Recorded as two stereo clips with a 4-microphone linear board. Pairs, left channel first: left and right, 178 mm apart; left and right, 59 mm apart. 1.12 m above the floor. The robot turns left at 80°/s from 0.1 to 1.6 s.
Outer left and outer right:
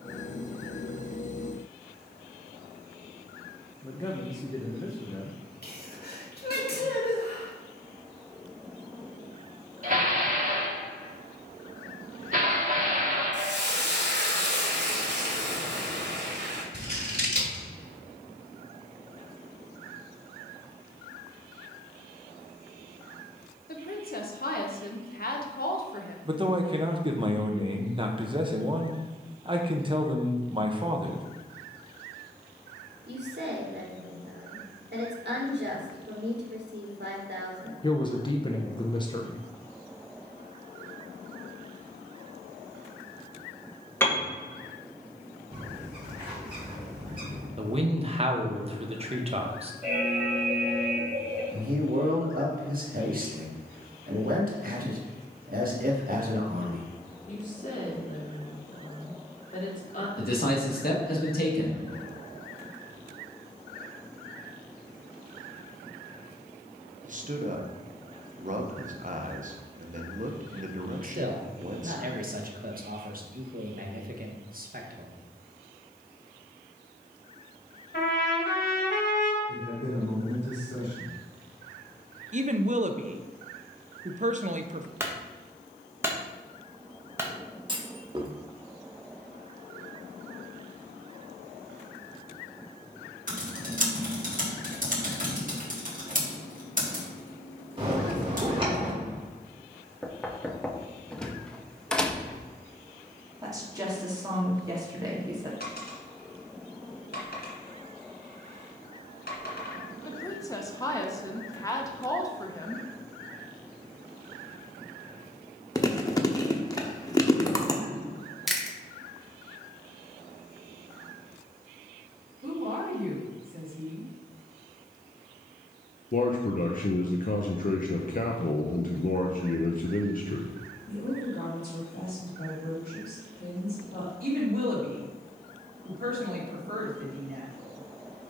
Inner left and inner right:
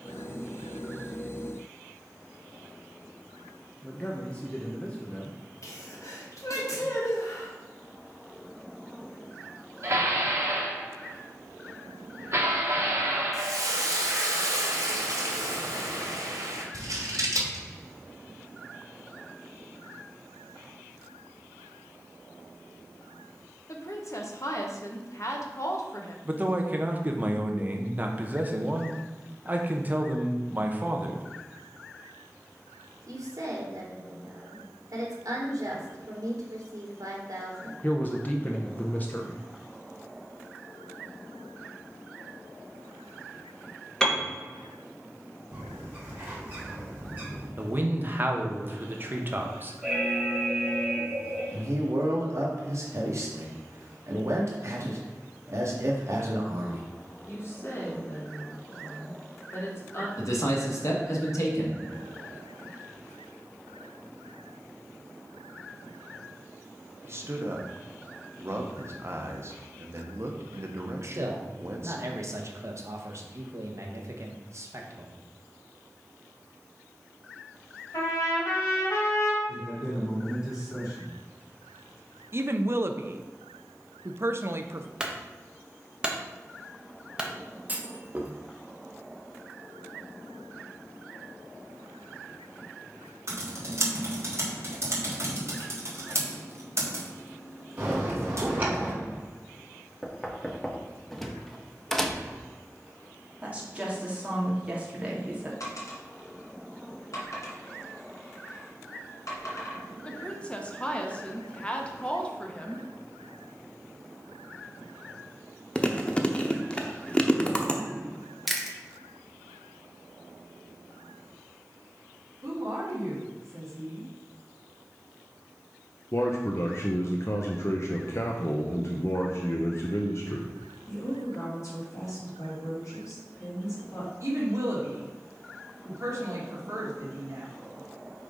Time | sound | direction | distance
3.8 | a man speaking | 20° left (ahead or behind) | 0.8 m
5.6 | a sneeze | 60° left (ahead or behind) | 2.0 m
9.8 | dishes clattering | 45° right (ahead or behind) | 1.6 m
13.3 | frying | 85° right | 2.0 m
16.7 | scissors | 65° right (ahead or behind) | 2.5 m
23.7 | a woman speaking | 60° left (ahead or behind) | 1.0 m
26.2 | a man speaking | 30° right (ahead or behind) | 0.9 m
33.1 | a woman speaking | 75° right (ahead or behind) | 2 m
37.8 | a man speaking | 25° left (ahead or behind) | 0.7 m
44.0 | a piano | 10° left (ahead or behind) | 1.8 m
45.5 | a bird | 30° right (ahead or behind) | 3 m
47.6 | a man speaking | 35° right (ahead or behind) | 1.1 m
49.8 | an alarm | 5° right (ahead or behind) | 3 m
51.5 | a man speaking | 55° right (ahead or behind) | 1.6 m
57.3 | a woman speaking | 45° left (ahead or behind) | 2 m
60.2 | a man speaking | 60° left (ahead or behind) | 1.6 m
67.0 | a man speaking | 45° right (ahead or behind) | 1.0 m
71.0 | a man speaking | 55° right (ahead or behind) | 1.2 m
77.9 | a trumpet | 70° left (ahead or behind) | 1.9 m
79.5 | a man speaking | 75° left (ahead or behind) | 3.5 m
82.3 | a woman speaking | 45° right (ahead or behind) | 0.5 m
85.0 | a clunk | 15° right (ahead or behind) | 0.9 m
87.7 | a clunk | 25° right (ahead or behind) | 0.9 m
93.3 | typing on a keyboard | 50° right (ahead or behind) | 1.9 m
97.8 | a bell | 30° right (ahead or behind) | 2.5 m
100.0 | knocking | 5° left (ahead or behind) | 0.7 m
103.4 | a woman speaking | 20° right (ahead or behind) | 2 m
105.6 | a dropped coin | 65° left (ahead or behind) | 2 m
110.0 | a woman speaking | 20° left (ahead or behind) | 0.9 m
115.8 | chewing | 20° left (ahead or behind) | 0.7 m
118.5 | chewing | centre (ahead or behind) | 0.9 m
122.4 | a woman speaking | 55° right (ahead or behind) | 2 m
126.1 | a man speaking | 50° left (ahead or behind) | 0.6 m
130.9 | a woman speaking | 60° left (ahead or behind) | 3 m
134.2 | a woman speaking | 55° right (ahead or behind) | 2 m